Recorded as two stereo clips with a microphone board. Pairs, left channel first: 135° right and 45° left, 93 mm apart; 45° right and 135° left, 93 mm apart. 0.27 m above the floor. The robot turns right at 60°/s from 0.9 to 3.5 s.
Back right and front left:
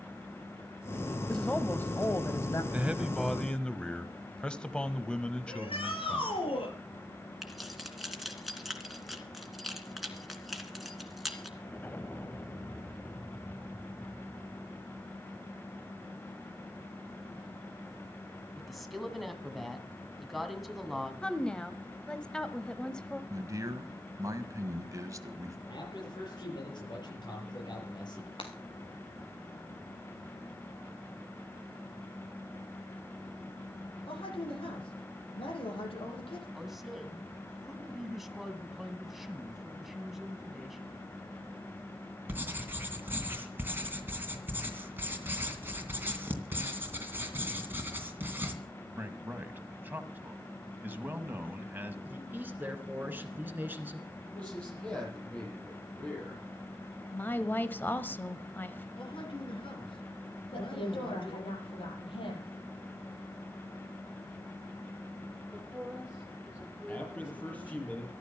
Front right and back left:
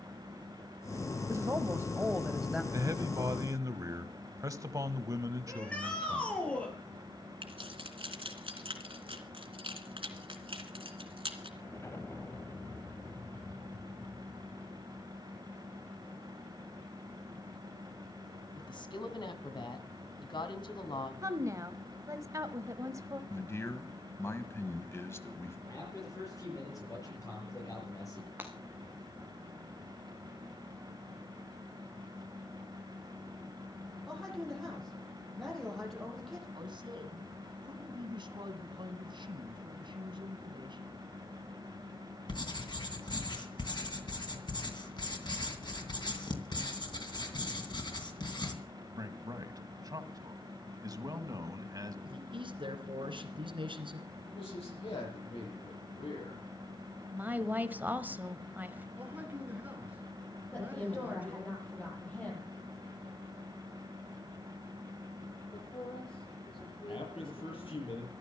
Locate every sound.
1.3 s a man speaking: 145° left, 1.4 m; by 2.6 s 135° right, 1.4 m
2.7 s a man speaking: 105° left, 1.2 m; by 6.3 s 150° left, 1.2 m
5.5 s a shout: 125° right, 5 m
7.4 s keys jangling: 135° left, 2.5 m
11.6 s an explosion: 80° right, 1.3 m
18.6 s a woman speaking: 45° right, 2.5 m
21.2 s a woman speaking: 150° left, 1.0 m
23.3 s a man speaking: 5° left, 1.6 m
25.7 s a man speaking: 95° right, 7 m
28.4 s breaking glass: 155° right, 3.5 m
34.1 s a man speaking: 135° right, 8.5 m
36.5 s a man speaking: 130° left, 2 m
42.3 s writing: 20° right, 2.5 m
49.0 s a man speaking: 105° left, 1.8 m
52.0 s a man speaking: 115° left, 3 m
54.2 s a man speaking: 60° right, 7 m
57.1 s a woman speaking: 175° right, 1.3 m
59.0 s a man speaking: 155° right, 5 m
60.5 s a woman speaking: 120° right, 9 m
65.5 s a woman speaking: 35° right, 7 m
66.9 s a man speaking: 60° right, 8 m